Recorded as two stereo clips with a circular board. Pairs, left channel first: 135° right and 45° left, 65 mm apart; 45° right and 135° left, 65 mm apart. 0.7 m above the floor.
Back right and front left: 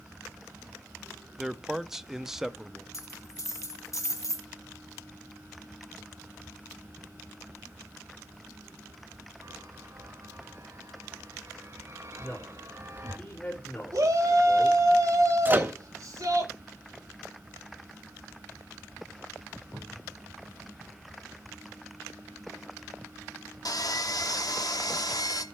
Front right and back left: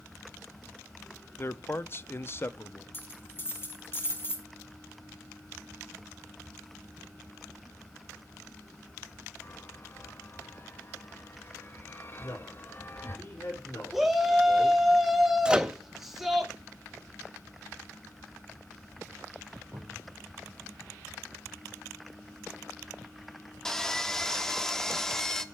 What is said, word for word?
They're parts inseparable. No. He had no. Woo! So.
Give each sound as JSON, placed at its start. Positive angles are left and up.
{"t": 1.4, "sound": "a man speaking", "azimuth_deg": -35, "distance_m": 0.5}
{"t": 2.9, "sound": "a dropped coin", "azimuth_deg": -100, "distance_m": 3.5}
{"t": 9.4, "sound": "a chime", "azimuth_deg": 5, "distance_m": 0.8}
{"t": 12.2, "sound": "a man speaking", "azimuth_deg": -65, "distance_m": 2.5}
{"t": 13.9, "sound": "a shout", "azimuth_deg": 50, "distance_m": 1.4}
{"t": 15.4, "sound": "a microwave", "azimuth_deg": 75, "distance_m": 0.6}
{"t": 19.7, "sound": "a cupboard door", "azimuth_deg": 100, "distance_m": 1.9}
{"t": 23.6, "sound": "sawing", "azimuth_deg": -125, "distance_m": 0.9}